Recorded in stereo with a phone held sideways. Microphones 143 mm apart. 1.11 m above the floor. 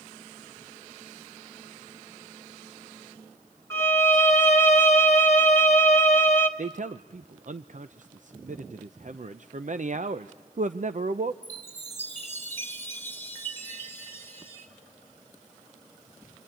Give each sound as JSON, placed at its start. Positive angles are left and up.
{"t": 3.7, "sound": "a violin", "side_deg": 20, "distance_m": 1.5}
{"t": 6.6, "sound": "a man speaking", "side_deg": -60, "distance_m": 0.5}
{"t": 11.4, "sound": "a chime", "side_deg": 20, "distance_m": 3.0}